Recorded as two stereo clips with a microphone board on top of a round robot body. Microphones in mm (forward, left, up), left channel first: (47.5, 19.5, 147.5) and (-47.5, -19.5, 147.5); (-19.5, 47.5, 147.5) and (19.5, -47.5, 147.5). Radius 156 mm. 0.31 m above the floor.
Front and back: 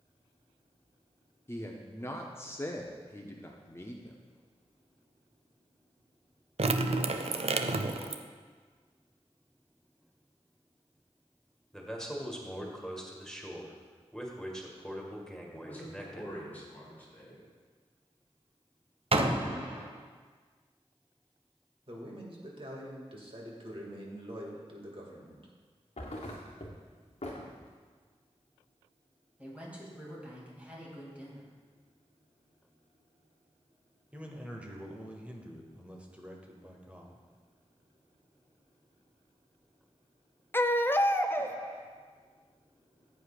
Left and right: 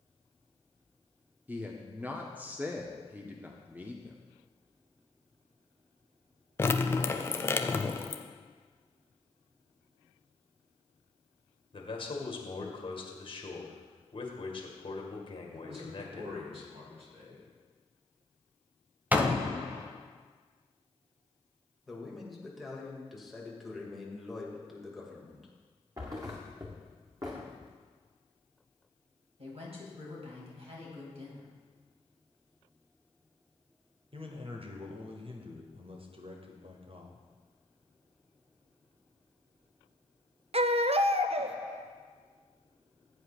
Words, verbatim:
He had not said he did not need them. The vessel was moored close to the shore, with which the portable gangway connected. The women's battalion decided to remain loyal to the government. They went to the riverbank and had a good dinner. Human energy will only hinder unless directed by God.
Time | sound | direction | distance
1.5 | a man speaking | 10° right | 1.1 m
6.6 | dripping | straight behind | 0.6 m
11.7 | a man speaking | 105° left | 2 m
15.5 | a man speaking | 50° right | 4 m
19.1 | a door slam | 140° right | 1.4 m
21.9 | a man speaking | 155° right | 2.5 m
26.0 | a thud | 10° right | 2 m
29.4 | a woman speaking | 80° right | 3 m
34.1 | a man speaking | 80° right | 1.5 m
40.5 | a baby crying | 50° right | 0.6 m